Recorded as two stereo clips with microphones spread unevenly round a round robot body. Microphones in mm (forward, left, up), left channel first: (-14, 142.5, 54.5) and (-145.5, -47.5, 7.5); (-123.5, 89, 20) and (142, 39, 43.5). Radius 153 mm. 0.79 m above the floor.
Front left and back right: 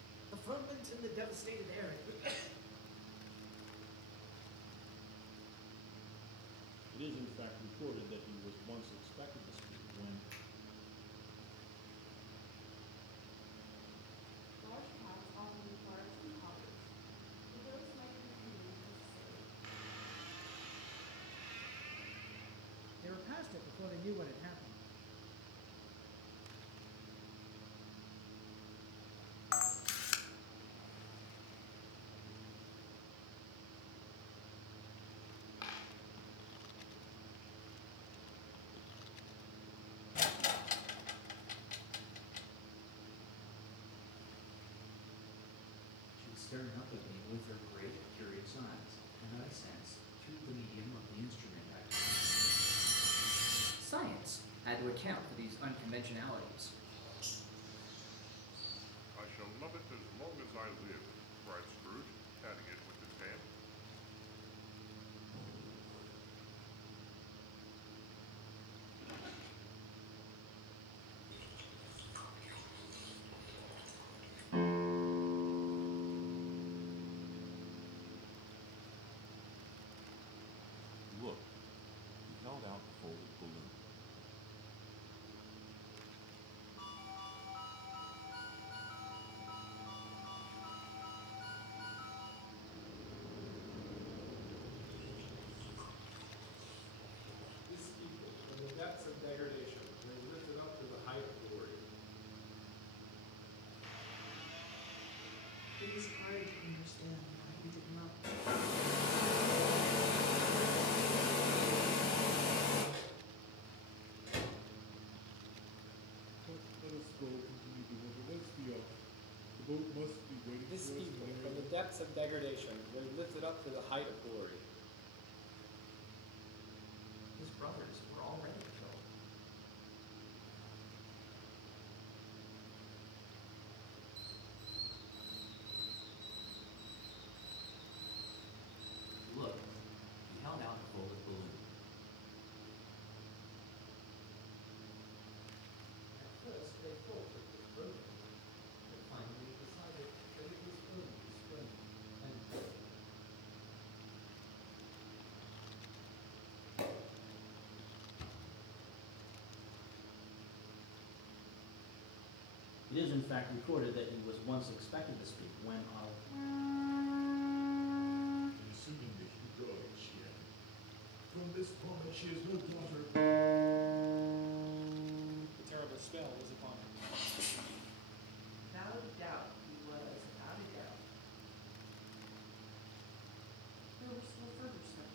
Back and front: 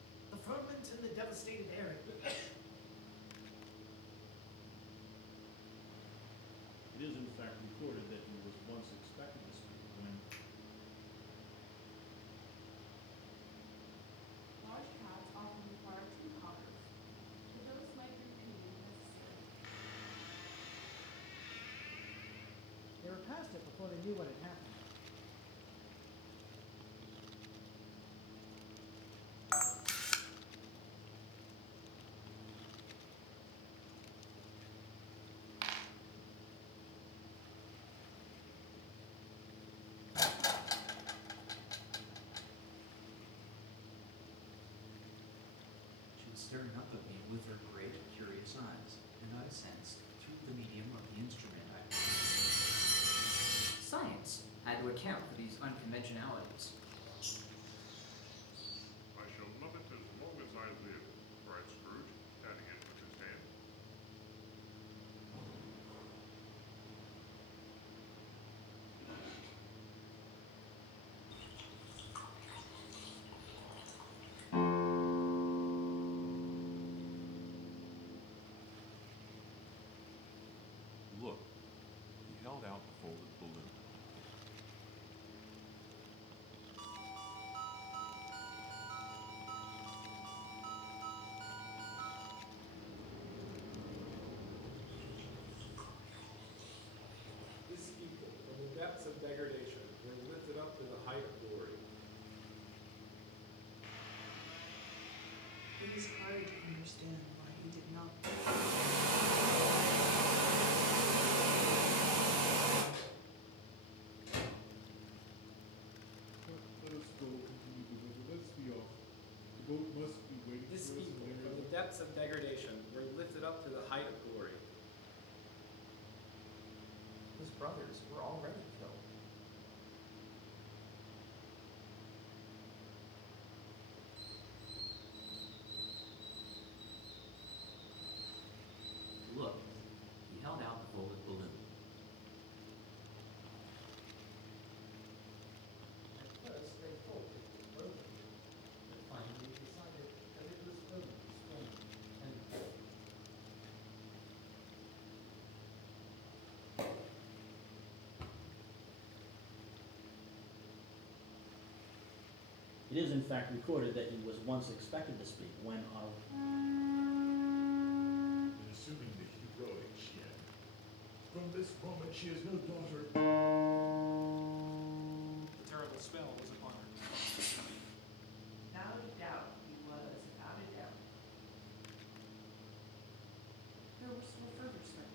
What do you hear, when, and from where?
0.3 s a man speaking: 165° left, 2.5 m; by 2.0 s 145° right, 1.9 m
2.1 s a sneeze: 140° right, 1.6 m
6.9 s a man speaking: 160° right, 1.1 m
10.3 s a finger snap: 160° right, 5.5 m
14.6 s a woman speaking: 15° right, 4 m
19.6 s a squeak: 140° right, 1.5 m
23.0 s a man speaking: 120° right, 0.6 m
29.5 s a camera shutter: 80° left, 1.0 m
35.6 s a dropped coin: 20° right, 0.7 m
40.1 s a rattle: 90° left, 0.8 m
46.2 s a man speaking: 5° right, 2.5 m
51.9 s a bell: 100° right, 4 m
53.8 s a man speaking: 155° right, 1.8 m
56.8 s a bird: 140° right, 7 m
59.1 s a man speaking: 165° left, 1.6 m
65.3 s breathing: 100° right, 1.3 m
68.9 s a drawer: 125° right, 7 m
71.3 s chewing: 170° right, 2.5 m
74.5 s a guitar: 150° right, 4 m
81.1 s a man speaking: 110° right, 0.7 m
86.8 s a ringtone: 30° right, 5 m
92.5 s a sliding door: 40° right, 4.5 m
94.9 s chewing: 65° right, 3 m
97.7 s a man speaking: 55° left, 3 m
103.8 s a squeak: 170° left, 3.5 m
105.8 s a woman speaking: 10° left, 2.5 m
108.2 s a hair dryer: 20° right, 3 m
112.9 s a microwave: 155° right, 3.5 m
116.5 s a man speaking: 150° right, 1.0 m
120.7 s a man speaking: 175° right, 1.6 m
127.4 s a woman speaking: 65° left, 3 m
134.2 s a squeak: 95° right, 1.5 m
139.3 s a man speaking: 30° left, 1.7 m
146.2 s a man speaking: 105° right, 5 m
152.5 s a whoosh: 160° right, 6 m
156.8 s a pop: 85° right, 1.9 m
158.2 s a cupboard door: 85° left, 2.5 m
162.9 s a man speaking: 60° left, 1.3 m
166.2 s a flute: 170° left, 5 m
168.6 s a man speaking: 100° right, 3 m
173.2 s a guitar: 130° right, 1.0 m
175.6 s a man speaking: straight behind, 1.5 m
177.0 s a sneeze: 120° left, 1.7 m
178.7 s a woman speaking: 165° right, 7 m
184.0 s a woman speaking: 75° right, 1.8 m